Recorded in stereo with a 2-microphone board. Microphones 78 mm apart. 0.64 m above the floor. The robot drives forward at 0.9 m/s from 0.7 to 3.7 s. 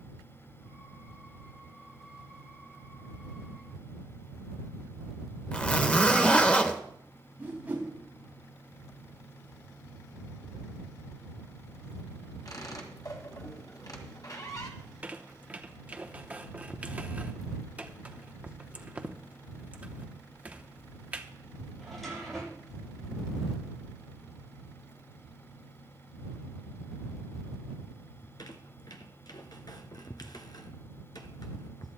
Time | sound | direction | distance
5.5 | a zipper | 15° left (ahead or behind) | 1.0 m
7.4 | a whoosh | 25° right (ahead or behind) | 4 m
12.4 | a squeak | 50° left (ahead or behind) | 2 m
14.8 | a squeak | 20° right (ahead or behind) | 0.8 m
21.8 | a drawer | centre (ahead or behind) | 8 m
28.2 | a squeak | 60° left (ahead or behind) | 1.1 m